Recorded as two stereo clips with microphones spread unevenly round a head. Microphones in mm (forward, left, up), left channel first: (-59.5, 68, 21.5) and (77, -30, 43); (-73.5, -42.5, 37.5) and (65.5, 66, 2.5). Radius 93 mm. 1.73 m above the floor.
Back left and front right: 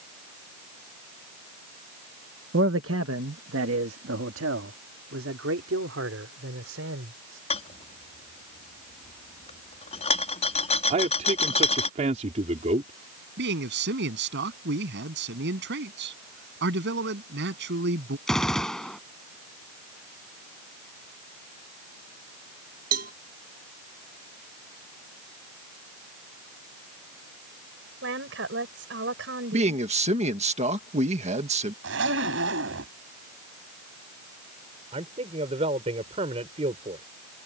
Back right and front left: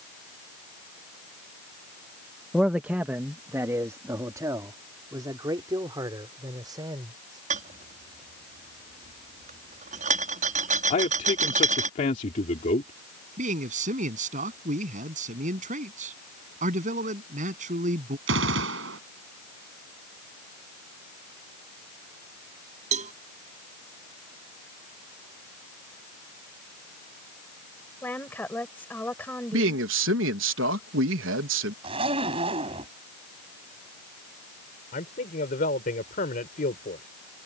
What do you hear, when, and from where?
2.5 s a man speaking: 55° right; by 7.4 s 35° right
7.5 s a rattle: 90° left
10.9 s a man speaking: 90° right
13.4 s a man speaking: 15° right
18.3 s a gunshot: 55° left
22.9 s a cowbell: 20° right
28.0 s a woman speaking: 60° right
29.5 s a man speaking: 15° left
31.8 s a zipper: 25° right
34.9 s a man speaking: 95° right